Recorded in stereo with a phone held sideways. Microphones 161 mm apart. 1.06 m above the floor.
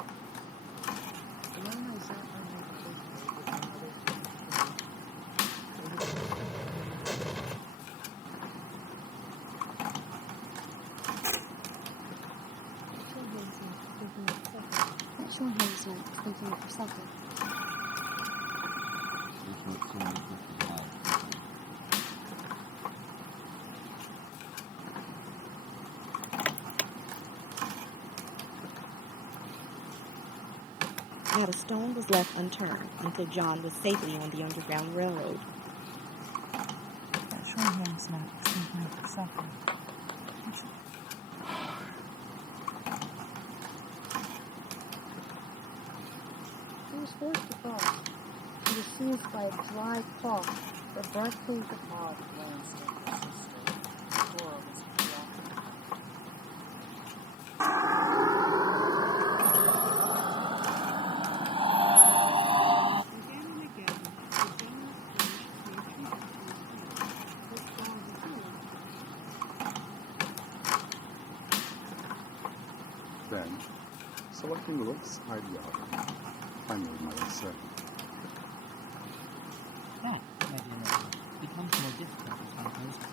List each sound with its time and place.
1.5 s a woman speaking: 25° right (ahead or behind)
6.0 s an explosion: 5° left (ahead or behind)
11.2 s tearing paper: 15° right (ahead or behind)
12.9 s a woman speaking: 80° right
15.2 s a woman speaking: 25° right (ahead or behind)
17.4 s a phone ringing: 10° right (ahead or behind)
19.4 s a man speaking: 35° right (ahead or behind)
26.2 s crushing: 10° left (ahead or behind)
31.3 s a woman speaking: 45° right (ahead or behind)
37.3 s a woman speaking: 15° right (ahead or behind)
39.7 s a clap: 30° left (ahead or behind)
41.4 s whispering: 5° right (ahead or behind)
46.9 s a woman speaking: 25° left (ahead or behind)
51.9 s a woman speaking: 30° right (ahead or behind)
57.6 s a siren: 20° right (ahead or behind); by 63.0 s 35° right (ahead or behind)
63.1 s a woman speaking: 50° right (ahead or behind)
73.3 s a man speaking: 25° left (ahead or behind)
80.0 s a man speaking: 45° right (ahead or behind)